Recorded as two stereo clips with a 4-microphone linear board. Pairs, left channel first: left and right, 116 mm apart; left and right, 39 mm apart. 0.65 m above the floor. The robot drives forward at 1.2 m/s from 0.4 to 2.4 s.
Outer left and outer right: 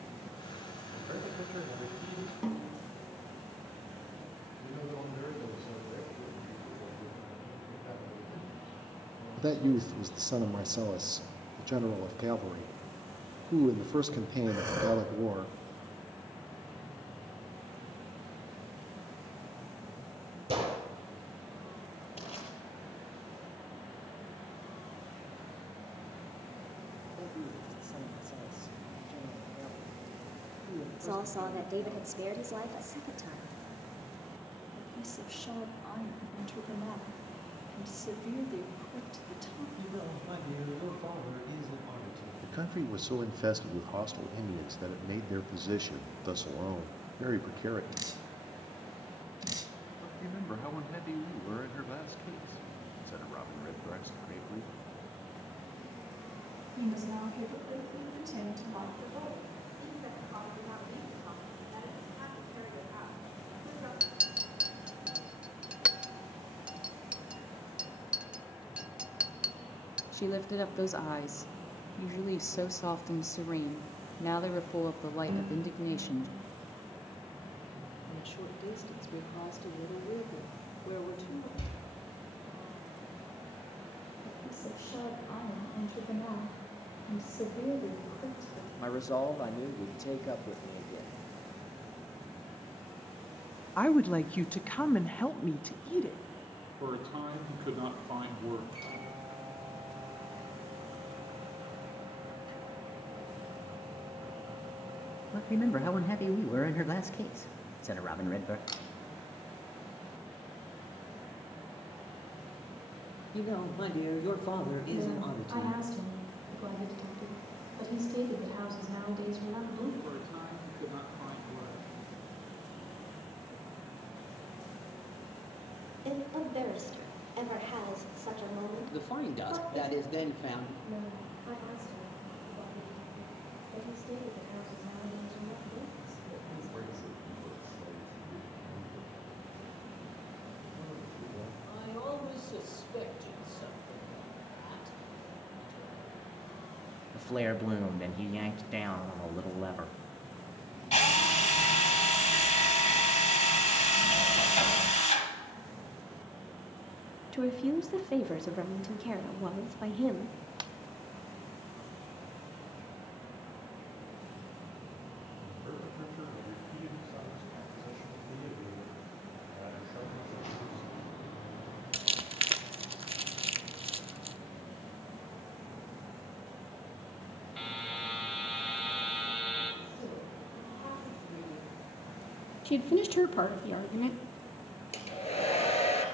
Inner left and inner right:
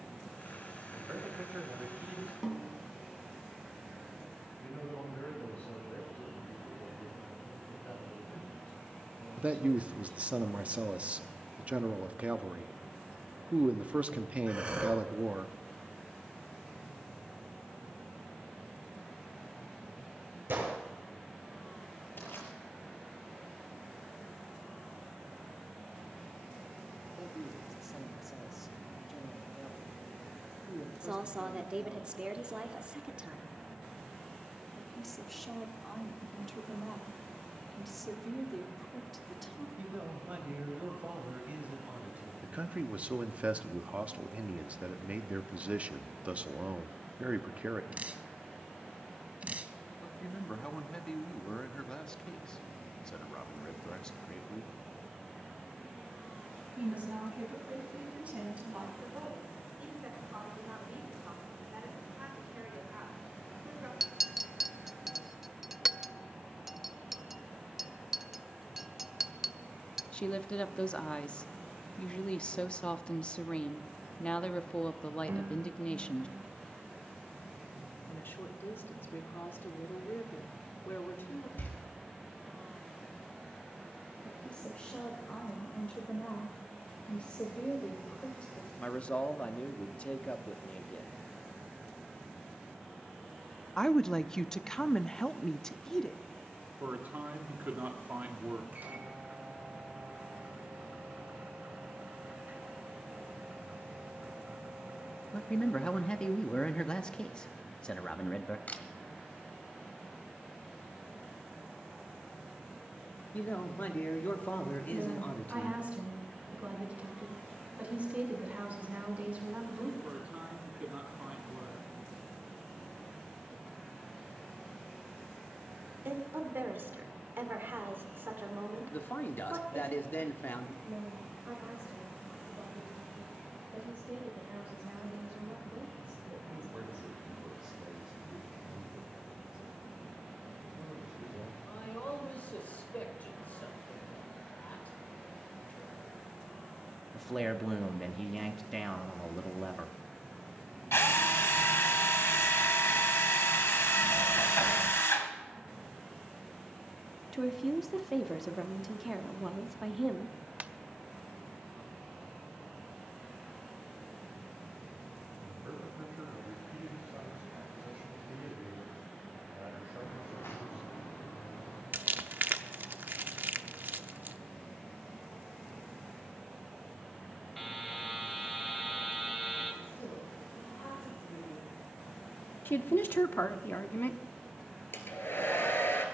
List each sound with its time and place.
0.9 s a man speaking: 55° right (ahead or behind), 4 m; by 2.3 s 45° right (ahead or behind), 5 m
2.4 s a snare drum: 5° right (ahead or behind), 2 m
4.6 s a man speaking: 40° left (ahead or behind), 4 m
9.4 s a man speaking: 35° right (ahead or behind), 0.8 m
14.5 s breathing: 30° right (ahead or behind), 5.5 m
20.5 s a gunshot: 55° right (ahead or behind), 7 m
22.2 s crushing: 65° left (ahead or behind), 7 m
27.1 s a man speaking: 10° right (ahead or behind), 1.2 m
31.0 s a woman speaking: 25° right (ahead or behind), 1.1 m
34.8 s a woman speaking: centre (ahead or behind), 1.8 m
39.8 s a man speaking: 40° right (ahead or behind), 3.5 m
42.4 s a man speaking: 35° right (ahead or behind), 0.8 m
47.9 s dripping: 35° right (ahead or behind), 1.0 m
50.0 s a man speaking: 15° left (ahead or behind), 1.0 m
56.8 s a woman speaking: 35° right (ahead or behind), 4.5 m
59.0 s a woman speaking: 30° right (ahead or behind), 6.5 m
64.0 s a clink: 10° right (ahead or behind), 0.6 m
70.1 s a woman speaking: 25° left (ahead or behind), 0.7 m
75.3 s a piano: 60° right (ahead or behind), 1.3 m
78.1 s a woman speaking: 60° left (ahead or behind), 1.6 m
81.6 s a door slam: 55° left (ahead or behind), 3.5 m
84.2 s a woman speaking: 35° left (ahead or behind), 2 m
88.8 s a man speaking: 30° left (ahead or behind), 0.8 m
93.8 s a woman speaking: 15° left (ahead or behind), 0.5 m
96.8 s a man speaking: 50° right (ahead or behind), 1.4 m
98.7 s a microwave: 45° right (ahead or behind), 2.5 m
105.3 s a man speaking: 20° left (ahead or behind), 0.7 m
108.7 s a camera shutter: 40° left (ahead or behind), 1.5 m
113.3 s a man speaking: 45° left (ahead or behind), 1.2 m
114.9 s a woman speaking: 40° right (ahead or behind), 6.5 m
120.0 s a man speaking: 35° right (ahead or behind), 6 m
126.0 s a woman speaking: 65° right (ahead or behind), 2.5 m
128.9 s a man speaking: 55° left (ahead or behind), 1.3 m
130.8 s a woman speaking: 45° right (ahead or behind), 2.5 m
136.5 s a man speaking: 20° right (ahead or behind), 2.5 m
141.7 s a man speaking: 45° left (ahead or behind), 2.5 m
147.1 s a man speaking: centre (ahead or behind), 0.9 m
150.9 s a drill: 85° left, 1.5 m
157.3 s a woman speaking: 5° right (ahead or behind), 0.9 m
160.6 s a ringtone: 40° right (ahead or behind), 0.6 m
165.4 s a man speaking: 45° right (ahead or behind), 3 m
170.0 s footsteps: 75° left (ahead or behind), 5 m; by 171.8 s 80° left, 5.5 m
171.9 s crumpling: 55° right (ahead or behind), 0.7 m
177.6 s a buzzer: centre (ahead or behind), 2.5 m
179.8 s a woman speaking: 80° left, 7.5 m
182.7 s a woman speaking: 55° left (ahead or behind), 0.9 m
184.9 s a hair dryer: 65° left (ahead or behind), 2 m